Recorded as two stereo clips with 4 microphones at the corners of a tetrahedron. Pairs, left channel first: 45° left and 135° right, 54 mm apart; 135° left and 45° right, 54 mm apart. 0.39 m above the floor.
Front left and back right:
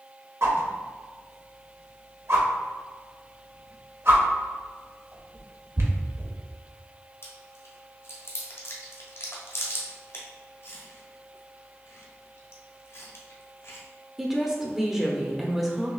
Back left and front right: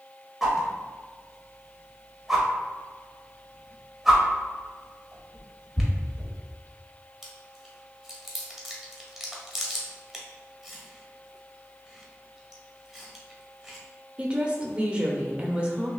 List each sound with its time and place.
0.4 s a whoosh: 130° right, 0.9 m
7.2 s chewing: 45° left, 1.2 m
14.2 s a woman speaking: 55° right, 0.8 m